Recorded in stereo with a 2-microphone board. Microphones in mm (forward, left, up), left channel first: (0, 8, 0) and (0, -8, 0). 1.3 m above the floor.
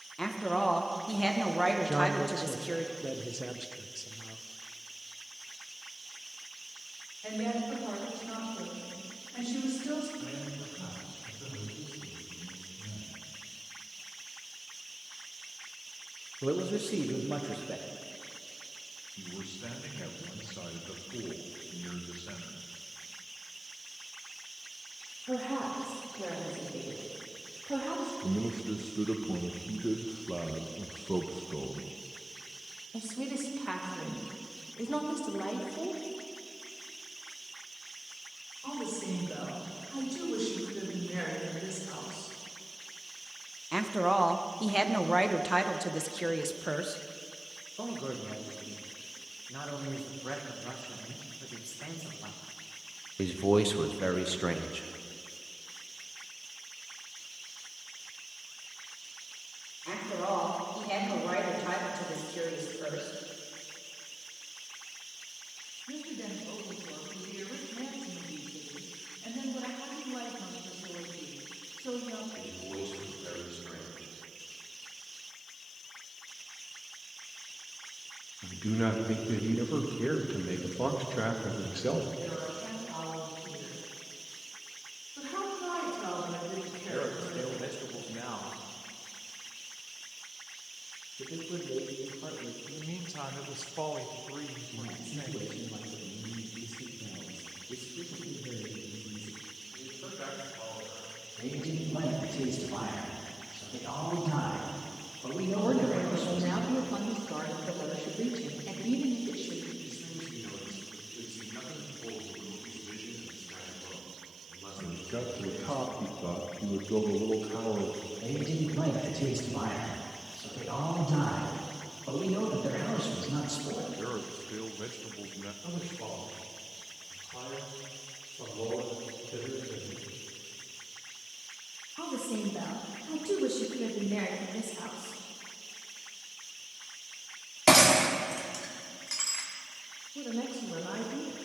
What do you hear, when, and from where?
0.2 s a woman speaking: 35° left (ahead or behind), 1.3 m
1.9 s a man speaking: 40° right (ahead or behind), 0.7 m
7.2 s a woman speaking: 65° right (ahead or behind), 4.5 m
10.2 s a man speaking: 35° right (ahead or behind), 5 m
16.4 s a man speaking: 20° right (ahead or behind), 0.9 m
19.2 s a man speaking: 65° right (ahead or behind), 1.4 m
25.3 s a woman speaking: 55° left (ahead or behind), 2.5 m
28.2 s a man speaking: 5° left (ahead or behind), 0.7 m
32.9 s a woman speaking: 20° left (ahead or behind), 1.7 m
38.6 s a woman speaking: 50° right (ahead or behind), 5.5 m
43.7 s a woman speaking: 35° left (ahead or behind), 0.6 m
47.8 s a man speaking: 60° right (ahead or behind), 1.5 m
53.2 s a man speaking: 5° left (ahead or behind), 0.6 m
59.9 s a woman speaking: 70° left (ahead or behind), 4 m
65.9 s a woman speaking: 60° left (ahead or behind), 1.9 m
72.4 s a man speaking: 75° left (ahead or behind), 3 m
78.4 s a man speaking: 40° left (ahead or behind), 1.2 m
82.2 s a woman speaking: centre (ahead or behind), 3.5 m
85.2 s a woman speaking: 5° right (ahead or behind), 3 m
86.9 s a man speaking: 30° left (ahead or behind), 1.6 m
91.2 s a man speaking: 45° left (ahead or behind), 1.1 m
92.7 s a man speaking: 65° left (ahead or behind), 0.9 m
94.7 s a man speaking: 30° right (ahead or behind), 1.5 m
99.7 s a man speaking: 30° right (ahead or behind), 3 m
101.4 s a man speaking: 85° left, 2.5 m
105.5 s a woman speaking: 85° left, 2 m
109.8 s a man speaking: 70° right (ahead or behind), 3 m
114.8 s a man speaking: 55° left (ahead or behind), 0.9 m
118.2 s a man speaking: 75° left (ahead or behind), 2.5 m
124.0 s a man speaking: 20° right (ahead or behind), 0.9 m
125.6 s a man speaking: 65° left (ahead or behind), 3.5 m
132.0 s a woman speaking: 20° left (ahead or behind), 1.3 m
137.7 s breaking glass: 20° left (ahead or behind), 1.9 m
140.2 s a woman speaking: 40° left (ahead or behind), 1.4 m